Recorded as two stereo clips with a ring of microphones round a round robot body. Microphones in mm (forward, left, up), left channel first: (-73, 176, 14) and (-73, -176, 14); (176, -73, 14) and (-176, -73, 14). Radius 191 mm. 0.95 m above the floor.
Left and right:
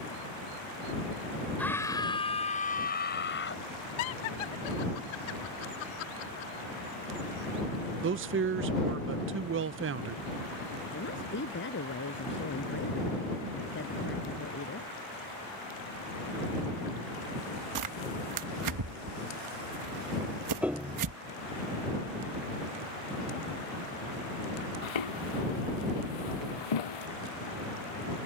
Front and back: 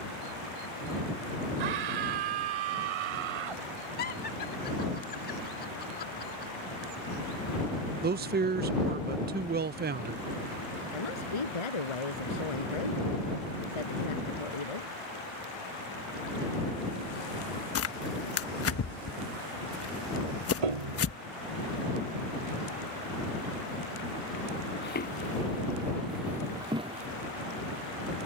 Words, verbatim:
Those fears are but too well founded. There must be better ways of showing gratitude, said the technical leader.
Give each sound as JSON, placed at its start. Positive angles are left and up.
{"t": 1.6, "sound": "a scream", "azimuth_deg": 175}
{"t": 4.0, "sound": "laughter", "azimuth_deg": 70}
{"t": 8.0, "sound": "a man speaking", "azimuth_deg": -130}
{"t": 10.9, "sound": "a woman speaking", "azimuth_deg": 25}
{"t": 17.8, "sound": "tearing paper", "azimuth_deg": -50}
{"t": 20.6, "sound": "a piano", "azimuth_deg": -175}
{"t": 24.8, "sound": "footsteps", "azimuth_deg": 65}